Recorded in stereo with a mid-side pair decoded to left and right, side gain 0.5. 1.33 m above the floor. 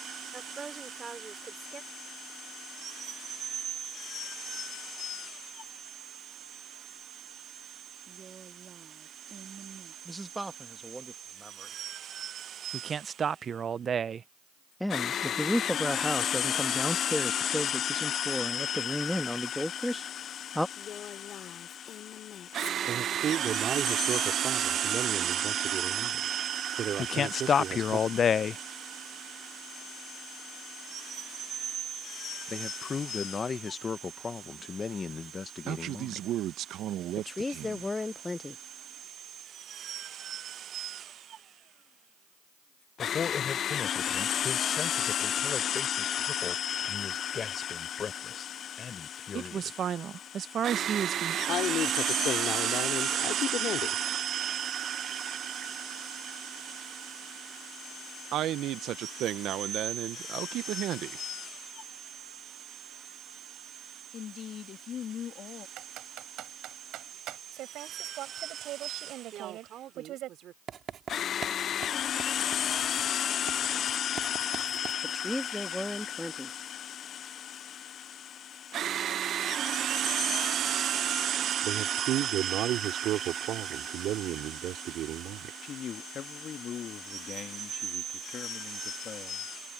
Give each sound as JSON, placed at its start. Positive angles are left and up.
{"t": 0.3, "sound": "a woman speaking", "azimuth_deg": -30}
{"t": 8.1, "sound": "a woman speaking", "azimuth_deg": -40}
{"t": 10.1, "sound": "a man speaking", "azimuth_deg": -15}
{"t": 12.7, "sound": "a man speaking", "azimuth_deg": -40}
{"t": 14.8, "sound": "a man speaking", "azimuth_deg": 5}
{"t": 20.8, "sound": "a woman speaking", "azimuth_deg": 55}
{"t": 22.9, "sound": "a man speaking", "azimuth_deg": -50}
{"t": 27.0, "sound": "a man speaking", "azimuth_deg": 45}
{"t": 32.5, "sound": "a man speaking", "azimuth_deg": 35}
{"t": 35.7, "sound": "a man speaking", "azimuth_deg": -65}
{"t": 37.2, "sound": "a woman speaking", "azimuth_deg": 20}
{"t": 43.0, "sound": "a man speaking", "azimuth_deg": 40}
{"t": 49.4, "sound": "a woman speaking", "azimuth_deg": -50}
{"t": 51.5, "sound": "a man speaking", "azimuth_deg": 65}
{"t": 58.3, "sound": "a man speaking", "azimuth_deg": -65}
{"t": 64.1, "sound": "a woman speaking", "azimuth_deg": 55}
{"t": 65.8, "sound": "typing on a keyboard", "azimuth_deg": -70}
{"t": 67.5, "sound": "a woman speaking", "azimuth_deg": -70}
{"t": 69.3, "sound": "a woman speaking", "azimuth_deg": -60}
{"t": 70.7, "sound": "writing", "azimuth_deg": -50}
{"t": 75.0, "sound": "a woman speaking", "azimuth_deg": 5}
{"t": 81.6, "sound": "a man speaking", "azimuth_deg": -65}
{"t": 85.6, "sound": "a man speaking", "azimuth_deg": 50}